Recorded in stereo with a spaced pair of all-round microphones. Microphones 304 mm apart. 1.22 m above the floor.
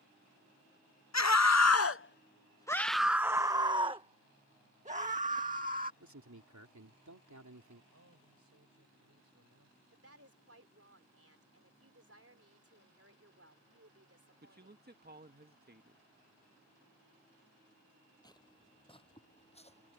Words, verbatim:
Listen to me, Kirk, and don't doubt anything. But that is quite wrong, Aunt, and if you desire me to inherit your wealth, you will be disappointed. But you looked at Paul and hesitated.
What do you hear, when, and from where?
1.1 s a scream: 60° left (ahead or behind); by 5.9 s 30° right (ahead or behind)
6.0 s a man speaking: 70° right (ahead or behind)
7.9 s a man speaking: 60° right (ahead or behind)
9.9 s a woman speaking: 50° right (ahead or behind)
14.4 s a man speaking: 30° right (ahead or behind)
18.2 s footsteps: 15° left (ahead or behind); by 20.0 s 20° left (ahead or behind)